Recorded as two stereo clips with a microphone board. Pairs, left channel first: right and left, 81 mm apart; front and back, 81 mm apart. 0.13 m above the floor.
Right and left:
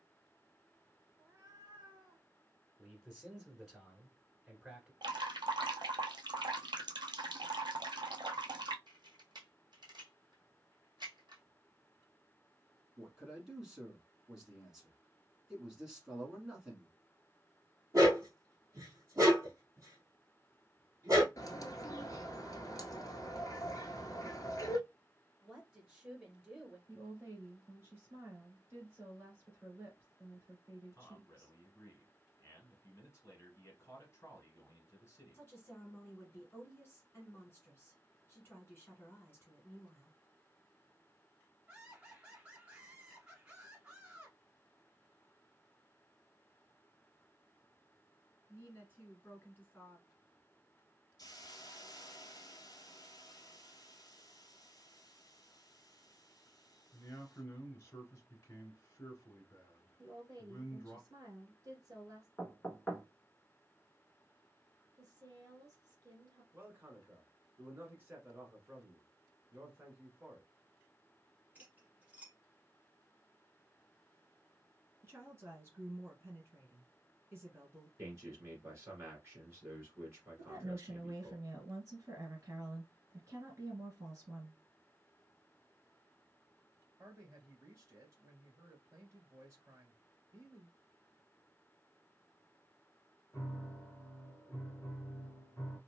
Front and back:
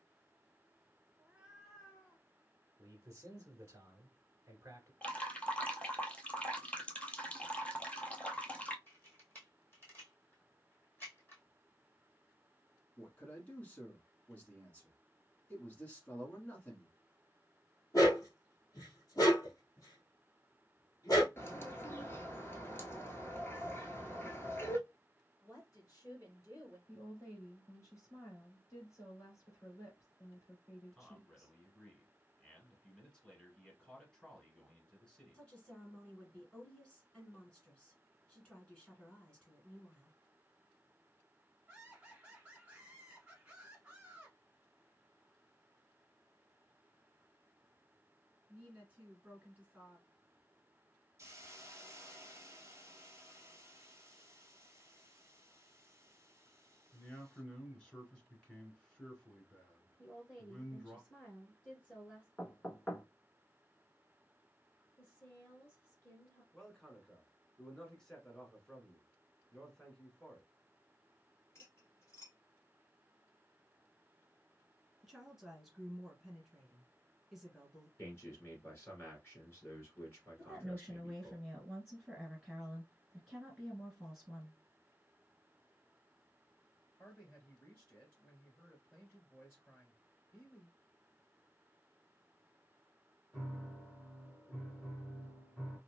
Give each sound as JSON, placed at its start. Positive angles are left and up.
{"t": 1.2, "sound": "a cat meowing", "azimuth_deg": 145, "distance_m": 0.6}
{"t": 2.8, "sound": "a man speaking", "azimuth_deg": 180, "distance_m": 1.2}
{"t": 5.0, "sound": "dripping", "azimuth_deg": 75, "distance_m": 0.6}
{"t": 8.9, "sound": "a camera shutter", "azimuth_deg": 65, "distance_m": 1.4}
{"t": 13.0, "sound": "a man speaking", "azimuth_deg": 25, "distance_m": 1.3}
{"t": 17.9, "sound": "a dog barking", "azimuth_deg": 40, "distance_m": 1.6}
{"t": 21.4, "sound": "a bird", "azimuth_deg": -55, "distance_m": 0.7}
{"t": 25.4, "sound": "a woman speaking", "azimuth_deg": 20, "distance_m": 2.0}
{"t": 26.9, "sound": "a woman speaking", "azimuth_deg": 35, "distance_m": 2.0}
{"t": 30.9, "sound": "a man speaking", "azimuth_deg": -75, "distance_m": 1.7}
{"t": 35.3, "sound": "a woman speaking", "azimuth_deg": -65, "distance_m": 1.8}
{"t": 41.7, "sound": "laughter", "azimuth_deg": 140, "distance_m": 1.1}
{"t": 48.5, "sound": "a woman speaking", "azimuth_deg": -130, "distance_m": 1.6}
{"t": 51.2, "sound": "a hiss", "azimuth_deg": -125, "distance_m": 0.6}
{"t": 56.9, "sound": "a man speaking", "azimuth_deg": -70, "distance_m": 1.5}
{"t": 60.0, "sound": "a woman speaking", "azimuth_deg": 70, "distance_m": 1.5}
{"t": 62.4, "sound": "knocking", "azimuth_deg": -40, "distance_m": 0.9}
{"t": 65.0, "sound": "a woman speaking", "azimuth_deg": 65, "distance_m": 1.7}
{"t": 66.5, "sound": "a man speaking", "azimuth_deg": 70, "distance_m": 1.3}
{"t": 71.5, "sound": "cutlery clinking", "azimuth_deg": 30, "distance_m": 1.1}
{"t": 75.0, "sound": "a woman speaking", "azimuth_deg": 95, "distance_m": 1.6}
{"t": 78.0, "sound": "a man speaking", "azimuth_deg": 50, "distance_m": 2.0}
{"t": 80.4, "sound": "a woman speaking", "azimuth_deg": 90, "distance_m": 1.5}
{"t": 87.0, "sound": "a man speaking", "azimuth_deg": 55, "distance_m": 2.0}
{"t": 93.3, "sound": "a piano", "azimuth_deg": -95, "distance_m": 1.5}